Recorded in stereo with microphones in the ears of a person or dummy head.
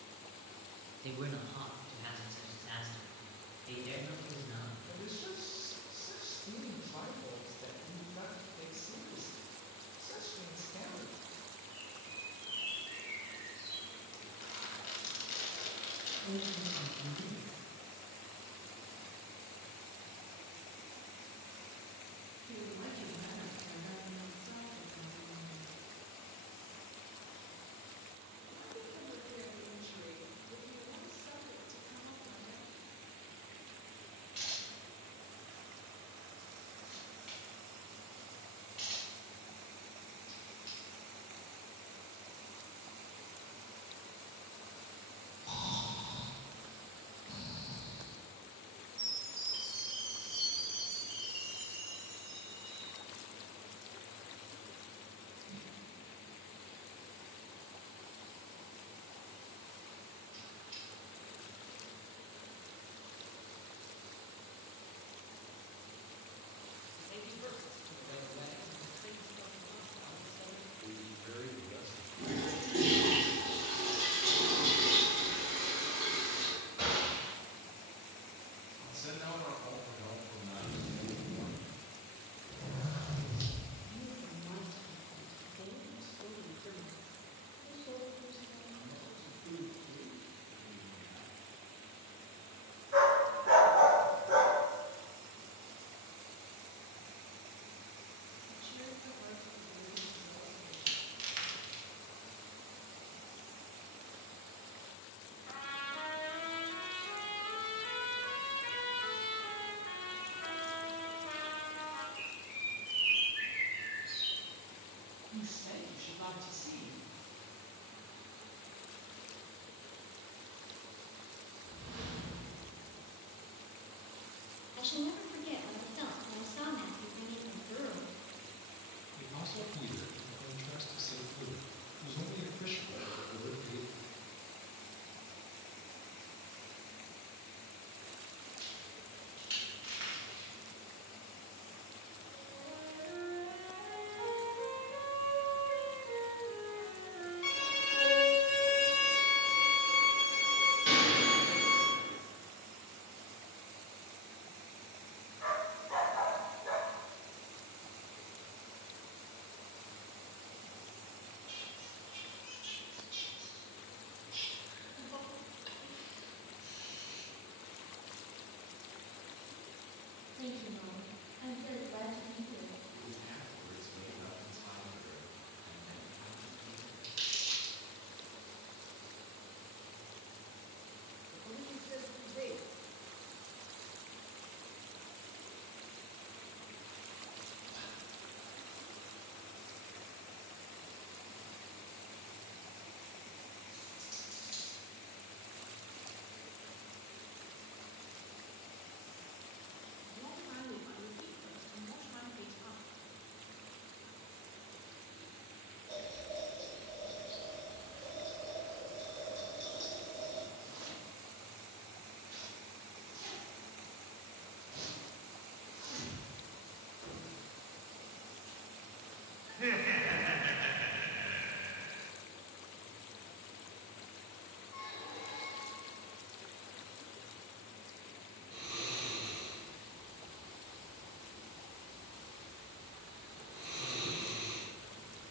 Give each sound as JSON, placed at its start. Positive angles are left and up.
{"t": 1.0, "sound": "a man speaking", "side_deg": -60, "distance_m": 0.6}
{"t": 4.9, "sound": "a woman speaking", "side_deg": 15, "distance_m": 0.9}
{"t": 11.7, "sound": "a bird", "side_deg": 10, "distance_m": 1.8}
{"t": 14.1, "sound": "crumpling", "side_deg": 45, "distance_m": 0.8}
{"t": 16.2, "sound": "a woman speaking", "side_deg": -50, "distance_m": 1.4}
{"t": 22.5, "sound": "a woman speaking", "side_deg": -60, "distance_m": 1.0}
{"t": 28.5, "sound": "a woman speaking", "side_deg": -70, "distance_m": 1.2}
{"t": 34.4, "sound": "a camera shutter", "side_deg": -5, "distance_m": 1.5}
{"t": 40.3, "sound": "a squeak", "side_deg": 15, "distance_m": 0.7}
{"t": 45.4, "sound": "snoring", "side_deg": 25, "distance_m": 0.8}
{"t": 49.0, "sound": "a chime", "side_deg": -45, "distance_m": 0.8}
{"t": 55.5, "sound": "a snare drum", "side_deg": -35, "distance_m": 1.4}
{"t": 60.3, "sound": "a squeak", "side_deg": -35, "distance_m": 1.6}
{"t": 67.0, "sound": "a man speaking", "side_deg": 35, "distance_m": 0.8}
{"t": 70.8, "sound": "a man speaking", "side_deg": -10, "distance_m": 0.5}
{"t": 72.2, "sound": "a toilet flushing", "side_deg": -35, "distance_m": 1.6}
{"t": 76.8, "sound": "a gunshot", "side_deg": -25, "distance_m": 2.0}
{"t": 78.8, "sound": "a man speaking", "side_deg": -5, "distance_m": 1.7}
{"t": 80.6, "sound": "a zipper", "side_deg": 15, "distance_m": 0.6}
{"t": 83.8, "sound": "a woman speaking", "side_deg": 20, "distance_m": 0.6}
{"t": 88.7, "sound": "a man speaking", "side_deg": -45, "distance_m": 1.5}
{"t": 92.9, "sound": "a dog barking", "side_deg": -55, "distance_m": 1.7}
{"t": 98.5, "sound": "a woman speaking", "side_deg": -70, "distance_m": 0.8}
{"t": 100.0, "sound": "a crack", "side_deg": -45, "distance_m": 0.9}
{"t": 105.5, "sound": "a trumpet", "side_deg": 40, "distance_m": 0.6}
{"t": 112.2, "sound": "a bird", "side_deg": 0, "distance_m": 1.8}
{"t": 115.3, "sound": "a woman speaking", "side_deg": -75, "distance_m": 0.7}
{"t": 121.6, "sound": "a whoosh", "side_deg": -70, "distance_m": 1.0}
{"t": 124.8, "sound": "a woman speaking", "side_deg": 40, "distance_m": 0.8}
{"t": 129.2, "sound": "a man speaking", "side_deg": 45, "distance_m": 0.9}
{"t": 132.8, "sound": "a cough", "side_deg": 0, "distance_m": 1.0}
{"t": 138.6, "sound": "a crack", "side_deg": -25, "distance_m": 1.3}
{"t": 142.3, "sound": "a flute", "side_deg": -50, "distance_m": 1.7}
{"t": 147.4, "sound": "a violin", "side_deg": 40, "distance_m": 0.6}
{"t": 150.9, "sound": "a gunshot", "side_deg": -40, "distance_m": 1.4}
{"t": 155.4, "sound": "a dog barking", "side_deg": 0, "distance_m": 1.2}
{"t": 161.5, "sound": "a squeak", "side_deg": -60, "distance_m": 1.9}
{"t": 164.7, "sound": "laughter", "side_deg": 20, "distance_m": 1.0}
{"t": 170.4, "sound": "a woman speaking", "side_deg": -70, "distance_m": 1.0}
{"t": 172.9, "sound": "a man speaking", "side_deg": -80, "distance_m": 1.5}
{"t": 177.0, "sound": "crumpling", "side_deg": -80, "distance_m": 1.5}
{"t": 181.3, "sound": "a man speaking", "side_deg": -10, "distance_m": 0.8}
{"t": 187.7, "sound": "whispering", "side_deg": -60, "distance_m": 0.8}
{"t": 193.7, "sound": "a dropped coin", "side_deg": -10, "distance_m": 0.9}
{"t": 200.1, "sound": "a woman speaking", "side_deg": 15, "distance_m": 0.8}
{"t": 205.9, "sound": "boiling", "side_deg": -35, "distance_m": 1.9}
{"t": 210.5, "sound": "a zipper", "side_deg": -45, "distance_m": 0.9}
{"t": 217.0, "sound": "a cupboard door", "side_deg": -40, "distance_m": 1.5}
{"t": 219.5, "sound": "laughter", "side_deg": -15, "distance_m": 0.6}
{"t": 224.7, "sound": "a squeak", "side_deg": 45, "distance_m": 0.5}
{"t": 228.5, "sound": "snoring", "side_deg": -20, "distance_m": 1.6}